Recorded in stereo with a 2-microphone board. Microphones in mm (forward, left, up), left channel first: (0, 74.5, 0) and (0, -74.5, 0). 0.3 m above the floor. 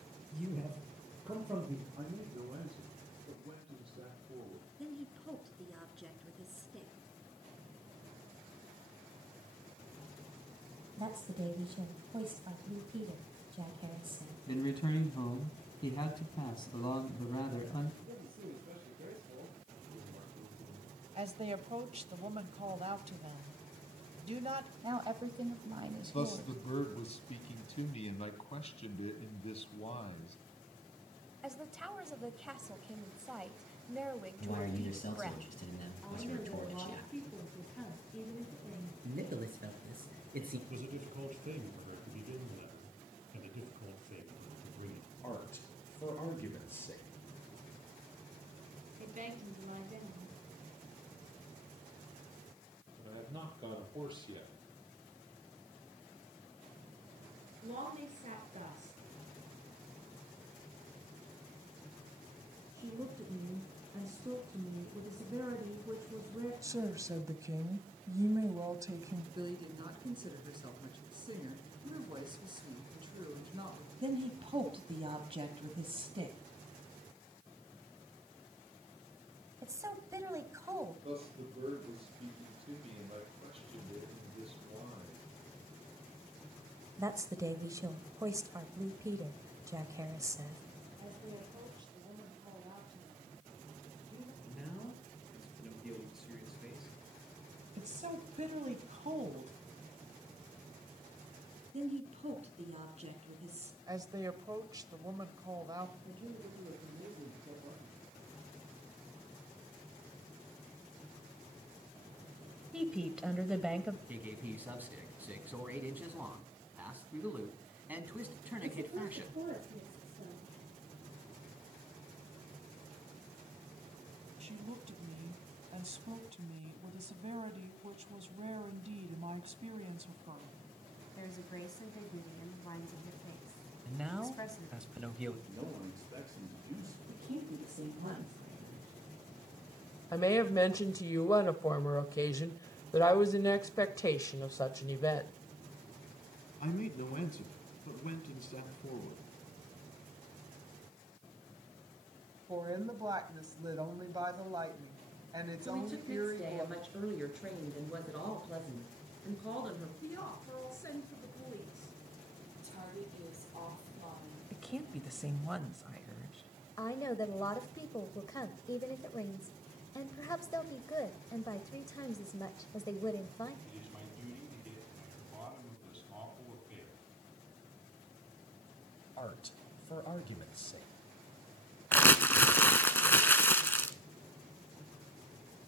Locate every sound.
0.3 s a man speaking: centre (ahead or behind), 6 m; by 1.8 s 15° right (ahead or behind), 7.5 m
1.9 s a man speaking: 40° right (ahead or behind), 7.5 m
4.8 s a woman speaking: centre (ahead or behind), 3 m
11.0 s a woman speaking: 35° right (ahead or behind), 2 m
14.5 s a man speaking: 30° left (ahead or behind), 2 m
18.0 s a man speaking: 75° right (ahead or behind), 7 m
21.1 s a woman speaking: 45° right (ahead or behind), 1.3 m
24.8 s a woman speaking: 35° right (ahead or behind), 1.6 m
26.1 s a man speaking: 45° left (ahead or behind), 2.5 m
31.4 s a woman speaking: 5° right (ahead or behind), 1.3 m
34.4 s a man speaking: 60° left (ahead or behind), 3 m
36.0 s a woman speaking: 5° left (ahead or behind), 6 m
39.0 s a man speaking: 75° right (ahead or behind), 4 m
40.7 s a man speaking: 60° right (ahead or behind), 4 m
45.2 s a man speaking: 15° left (ahead or behind), 8 m
49.0 s a woman speaking: 60° right (ahead or behind), 3.5 m
53.0 s a man speaking: 35° right (ahead or behind), 6.5 m
57.6 s a woman speaking: 50° right (ahead or behind), 6 m
62.7 s a woman speaking: 20° right (ahead or behind), 3 m
66.6 s a woman speaking: 20° right (ahead or behind), 1.6 m
69.3 s a woman speaking: 30° right (ahead or behind), 4 m
74.0 s a woman speaking: 40° right (ahead or behind), 2 m
79.6 s a woman speaking: 20° right (ahead or behind), 2 m
81.0 s a man speaking: 40° right (ahead or behind), 8 m
87.0 s a woman speaking: 20° right (ahead or behind), 1.4 m
91.0 s a woman speaking: 30° right (ahead or behind), 8 m
94.4 s a man speaking: 5° right (ahead or behind), 6.5 m
97.8 s a woman speaking: 55° right (ahead or behind), 1.9 m
101.7 s a woman speaking: 45° right (ahead or behind), 4 m
103.9 s a woman speaking: 25° right (ahead or behind), 1.5 m
106.0 s a man speaking: 35° right (ahead or behind), 5.5 m
112.7 s a woman speaking: 5° right (ahead or behind), 1.2 m
114.1 s a man speaking: 10° right (ahead or behind), 3 m
118.6 s a woman speaking: 75° right (ahead or behind), 10 m
124.4 s a woman speaking: 45° right (ahead or behind), 1.7 m
131.2 s a woman speaking: 25° left (ahead or behind), 2.5 m
133.8 s a man speaking: 5° right (ahead or behind), 1.3 m
135.5 s a man speaking: 25° right (ahead or behind), 7.5 m
137.1 s a woman speaking: 80° right, 9.5 m
140.1 s a woman speaking: 20° left (ahead or behind), 1.1 m
146.6 s a man speaking: 65° left (ahead or behind), 2.5 m
152.5 s a woman speaking: 25° right (ahead or behind), 2 m
155.7 s a woman speaking: 5° right (ahead or behind), 4.5 m
160.0 s a woman speaking: 20° left (ahead or behind), 4 m
162.6 s a woman speaking: 50° right (ahead or behind), 9.5 m
164.5 s a woman speaking: centre (ahead or behind), 1.1 m
166.8 s a woman speaking: 25° left (ahead or behind), 1.0 m
173.7 s a man speaking: 10° right (ahead or behind), 9.5 m
179.2 s a man speaking: 35° left (ahead or behind), 1.7 m
181.9 s crumpling: 15° left (ahead or behind), 1.0 m